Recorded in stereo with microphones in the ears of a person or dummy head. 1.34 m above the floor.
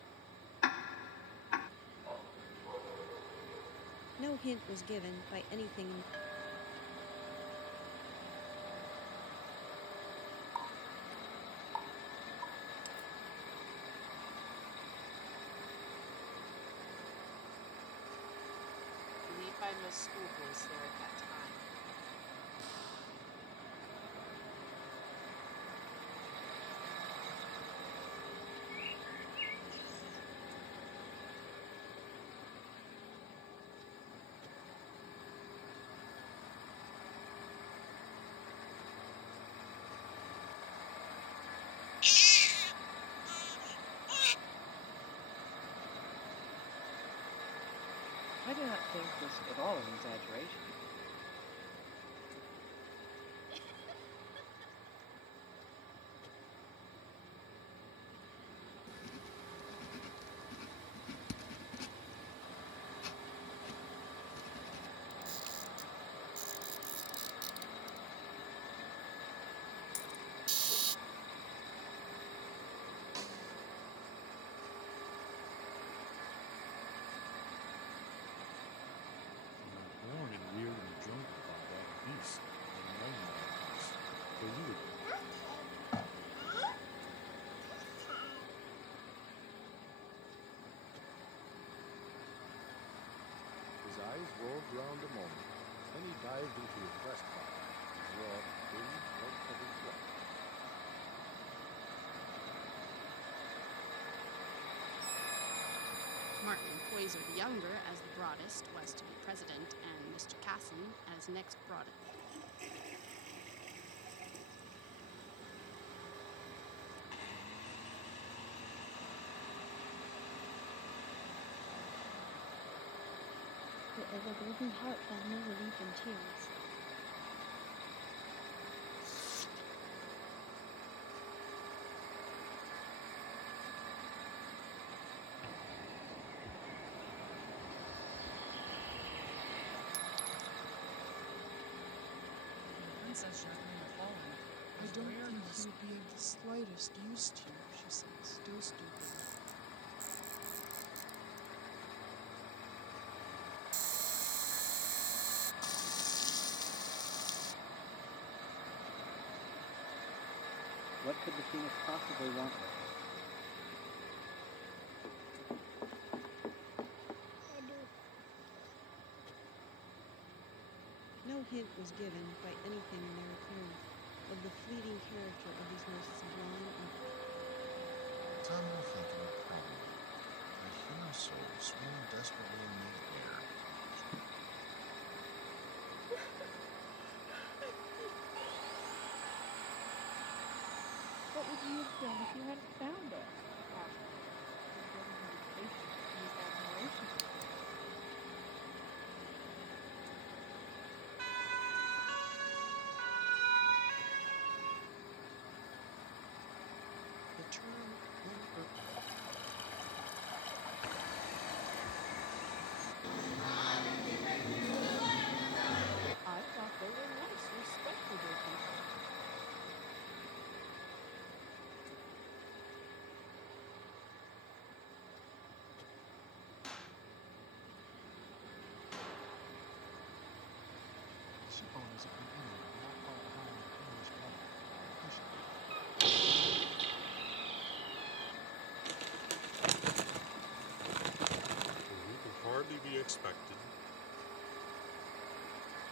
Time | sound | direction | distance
0.6 | ticking | 70° left (ahead or behind) | ?
2.0 | a dog barking | 10° right (ahead or behind) | ?
4.2 | a woman speaking | 45° left (ahead or behind) | ?
6.1 | a clink | 5° right (ahead or behind) | ?
10.6 | a running tap | 10° right (ahead or behind) | ?
19.3 | a woman speaking | 5° right (ahead or behind) | ?
22.6 | an explosion | 80° right | ?
28.7 | a bird | 10° left (ahead or behind) | ?
42.0 | a baby crying | 40° left (ahead or behind) | ?
48.5 | a man speaking | 15° left (ahead or behind) | ?
53.5 | a giggle | 45° right (ahead or behind) | ?
58.9 | writing | 50° left (ahead or behind) | ?
65.1 | a camera shutter | 30° right (ahead or behind) | ?
70.0 | a dropped coin | 55° left (ahead or behind) | ?
73.2 | a snare drum | 20° right (ahead or behind) | ?
79.6 | a man speaking | 50° left (ahead or behind) | ?
85.0 | a child speaking | 15° left (ahead or behind) | ?
93.8 | a man speaking | 25° right (ahead or behind) | ?
105.0 | a scream | 35° right (ahead or behind) | ?
106.4 | a woman speaking | 70° right (ahead or behind) | ?
112.0 | a toilet flushing | 45° right (ahead or behind) | ?
117.1 | a blender | 35° left (ahead or behind) | ?
124.0 | a woman speaking | 5° left (ahead or behind) | ?
129.0 | tearing paper | 70° left (ahead or behind) | ?
135.4 | a bird | 15° right (ahead or behind) | ?
139.9 | a clink | 70° right (ahead or behind) | ?
142.8 | a woman speaking | 50° right (ahead or behind) | ?
144.8 | a woman speaking | 70° right (ahead or behind) | ?
149.0 | a camera shutter | 45° right (ahead or behind) | ?
155.6 | frying | 20° left (ahead or behind) | ?
161.0 | a man speaking | centre (ahead or behind) | ?
165.0 | running footsteps | 20° left (ahead or behind) | ?
167.2 | a child speaking | 45° right (ahead or behind) | ?
171.2 | a woman speaking | 45° left (ahead or behind) | ?
177.0 | a flute | 35° right (ahead or behind) | ?
178.4 | a man speaking | 75° right (ahead or behind) | ?
184.1 | a thud | 10° right (ahead or behind) | ?
186.1 | laughter | 10° right (ahead or behind) | ?
188.3 | sawing | 10° right (ahead or behind) | ?
191.3 | a woman speaking | 10° right (ahead or behind) | ?
197.2 | scissors | 30° right (ahead or behind) | ?
201.2 | a siren | 75° right (ahead or behind) | ?
207.4 | a man speaking | 50° right (ahead or behind) | ?
208.8 | dripping | 10° left (ahead or behind) | ?
210.8 | a bird | 45° left (ahead or behind) | ?
213.0 | singing | 25° left (ahead or behind) | ?
216.2 | a woman speaking | 25° right (ahead or behind) | ?
226.6 | a gunshot | centre (ahead or behind) | ?
231.5 | a man speaking | 15° right (ahead or behind) | ?
235.3 | a door slam | 35° right (ahead or behind) | ?
238.8 | crumpling | 35° right (ahead or behind) | ?
241.9 | a man speaking | 60° left (ahead or behind) | ?